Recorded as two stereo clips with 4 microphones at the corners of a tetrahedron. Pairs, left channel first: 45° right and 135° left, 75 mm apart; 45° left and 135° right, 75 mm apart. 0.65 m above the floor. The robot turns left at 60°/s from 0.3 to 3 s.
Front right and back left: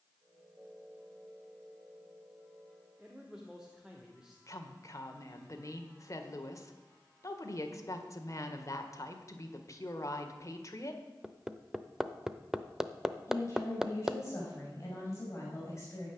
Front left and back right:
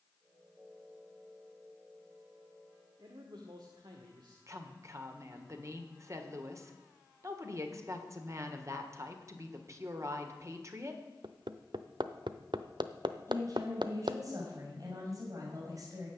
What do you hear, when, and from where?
3.0 s a man speaking: 145° right, 1.6 m
4.5 s a woman speaking: 90° right, 1.7 m
11.2 s hammering: 140° right, 0.7 m
13.3 s a woman speaking: 95° right, 5.5 m